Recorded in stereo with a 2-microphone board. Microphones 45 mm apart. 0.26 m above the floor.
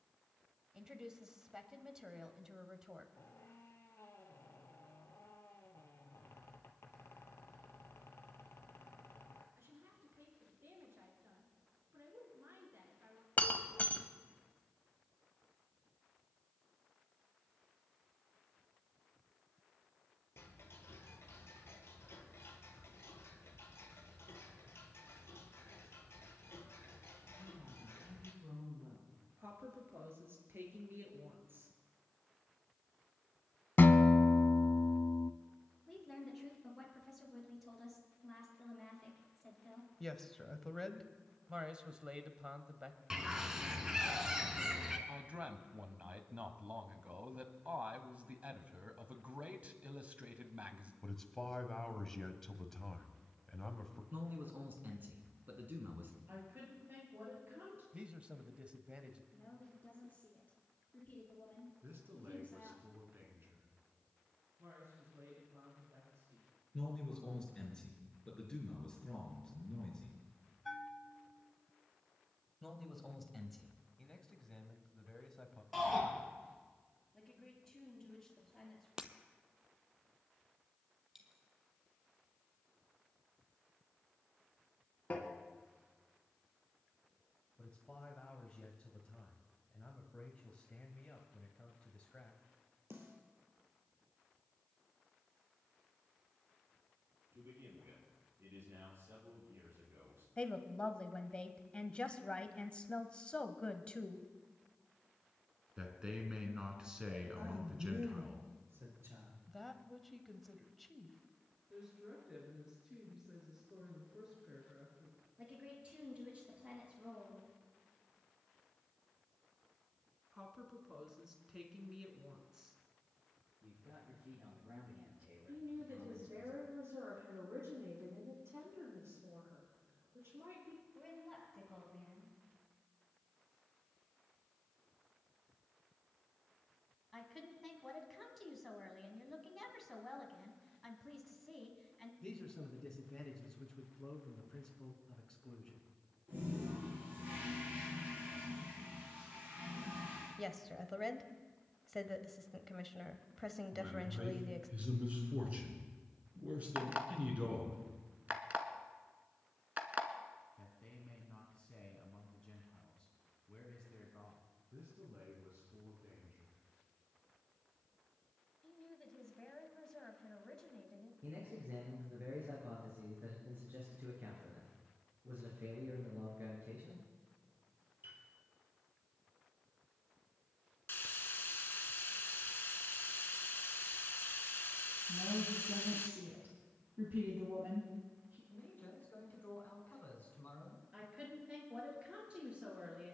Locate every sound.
0.7 s a woman speaking: 15° right (ahead or behind), 1.3 m
3.2 s a squeak: 80° left, 1.2 m
9.6 s a woman speaking: 70° right (ahead or behind), 4 m
13.4 s breaking glass: 35° left (ahead or behind), 0.9 m
20.4 s ticking: 70° left (ahead or behind), 1.6 m
27.3 s a woman speaking: 50° right (ahead or behind), 6.5 m
29.4 s a woman speaking: 60° right (ahead or behind), 3.5 m
33.8 s a guitar: 50° left (ahead or behind), 0.6 m
35.9 s a woman speaking: centre (ahead or behind), 5 m
40.0 s a woman speaking: 10° left (ahead or behind), 1.0 m
41.5 s a man speaking: 20° right (ahead or behind), 1.0 m
43.1 s a bird: 15° right (ahead or behind), 1.5 m
45.1 s a man speaking: 35° right (ahead or behind), 1.2 m
51.0 s a man speaking: 10° left (ahead or behind), 1.3 m
54.1 s a man speaking: 50° right (ahead or behind), 2 m
56.3 s a woman speaking: 55° right (ahead or behind), 5.5 m
57.9 s a man speaking: 25° right (ahead or behind), 1.0 m
59.3 s a woman speaking: 45° left (ahead or behind), 3 m
61.8 s a man speaking: 60° right (ahead or behind), 3 m
64.6 s a man speaking: 75° right (ahead or behind), 6 m
66.7 s a man speaking: 20° left (ahead or behind), 4.5 m
70.7 s a bell: 5° left (ahead or behind), 1.2 m
72.6 s a man speaking: 5° left (ahead or behind), 1.6 m
74.0 s a man speaking: 15° left (ahead or behind), 1.3 m
75.7 s a shout: centre (ahead or behind), 6 m
77.1 s a woman speaking: 5° left (ahead or behind), 4.5 m
79.0 s breaking glass: 20° right (ahead or behind), 0.8 m
81.2 s a dropped coin: 5° right (ahead or behind), 2 m
85.1 s tapping: 35° left (ahead or behind), 2.5 m
87.6 s a man speaking: 25° left (ahead or behind), 1.5 m
92.9 s a snare drum: 75° right (ahead or behind), 3 m
97.3 s a man speaking: 75° right (ahead or behind), 6.5 m
100.4 s a woman speaking: 25° left (ahead or behind), 1.1 m
105.8 s a man speaking: 20° right (ahead or behind), 2.5 m
107.4 s a man speaking: 65° right (ahead or behind), 4.5 m
109.5 s a woman speaking: centre (ahead or behind), 1.0 m
111.7 s a woman speaking: 15° right (ahead or behind), 4 m
115.4 s a woman speaking: 30° right (ahead or behind), 6 m
120.3 s a woman speaking: 10° right (ahead or behind), 2.5 m
123.6 s a man speaking: 40° right (ahead or behind), 6 m
125.5 s a woman speaking: 75° right (ahead or behind), 7.5 m
130.9 s a woman speaking: 5° left (ahead or behind), 6.5 m
137.1 s a woman speaking: centre (ahead or behind), 2.5 m
142.2 s a man speaking: 15° left (ahead or behind), 3 m
146.3 s a toilet flushing: 45° right (ahead or behind), 8.5 m
150.4 s a woman speaking: 5° left (ahead or behind), 1.0 m
153.7 s a man speaking: 30° right (ahead or behind), 3.5 m
156.8 s an alarm clock: 40° right (ahead or behind), 1.1 m
160.6 s a man speaking: 20° left (ahead or behind), 1.9 m
164.7 s a man speaking: 55° right (ahead or behind), 3 m
168.6 s a woman speaking: 15° left (ahead or behind), 2 m
171.2 s a man speaking: 55° right (ahead or behind), 3.5 m
178.0 s a piano: 65° right (ahead or behind), 4 m
180.9 s frying: 55° left (ahead or behind), 1.0 m
185.1 s a woman speaking: 55° right (ahead or behind), 2.0 m
188.5 s a man speaking: 50° left (ahead or behind), 3 m
190.9 s a woman speaking: 25° right (ahead or behind), 5.5 m